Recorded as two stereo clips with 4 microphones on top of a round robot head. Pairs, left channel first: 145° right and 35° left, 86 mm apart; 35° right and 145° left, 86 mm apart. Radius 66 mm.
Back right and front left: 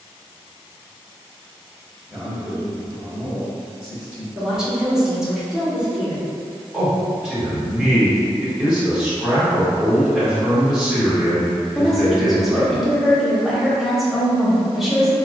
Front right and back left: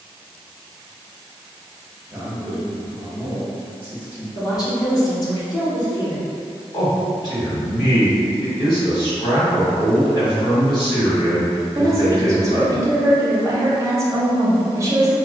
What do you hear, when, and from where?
2.1 s a man speaking: 110° left, 1.2 m
4.3 s a woman speaking: 45° right, 1.2 m
6.7 s a man speaking: 45° right, 2.0 m
11.8 s a woman speaking: 125° left, 1.0 m